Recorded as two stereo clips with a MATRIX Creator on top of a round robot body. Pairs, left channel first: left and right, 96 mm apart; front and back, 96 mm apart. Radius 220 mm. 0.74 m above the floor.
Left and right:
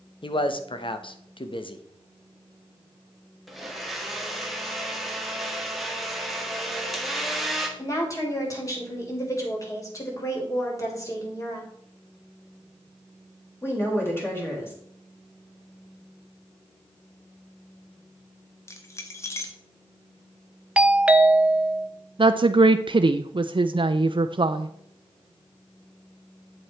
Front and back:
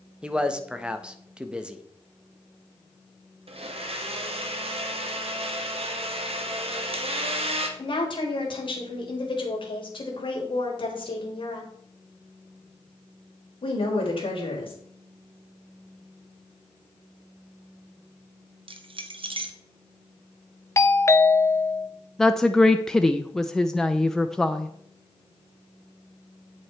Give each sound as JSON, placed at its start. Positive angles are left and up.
{"t": 0.2, "sound": "a man speaking", "azimuth_deg": 100, "distance_m": 1.3}
{"t": 3.5, "sound": "a blender", "azimuth_deg": 180, "distance_m": 1.6}
{"t": 7.8, "sound": "a woman speaking", "azimuth_deg": 35, "distance_m": 3.5}
{"t": 13.6, "sound": "a woman speaking", "azimuth_deg": 25, "distance_m": 4.0}
{"t": 18.7, "sound": "keys jangling", "azimuth_deg": 150, "distance_m": 0.9}
{"t": 20.8, "sound": "a doorbell", "azimuth_deg": -25, "distance_m": 0.9}
{"t": 22.2, "sound": "a woman speaking", "azimuth_deg": -85, "distance_m": 0.7}